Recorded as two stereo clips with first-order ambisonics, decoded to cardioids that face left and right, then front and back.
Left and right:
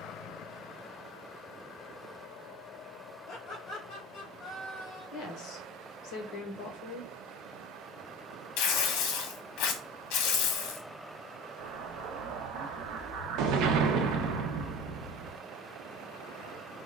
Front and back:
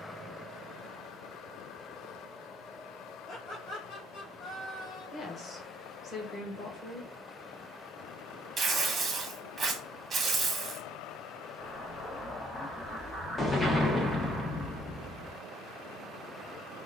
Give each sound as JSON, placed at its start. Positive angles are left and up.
{"t": 3.3, "sound": "laughter", "azimuth_deg": 65, "distance_m": 0.7}
{"t": 5.1, "sound": "a woman speaking", "azimuth_deg": 65, "distance_m": 1.0}
{"t": 8.6, "sound": "tearing paper", "azimuth_deg": 110, "distance_m": 0.7}
{"t": 11.6, "sound": "an explosion", "azimuth_deg": -80, "distance_m": 0.6}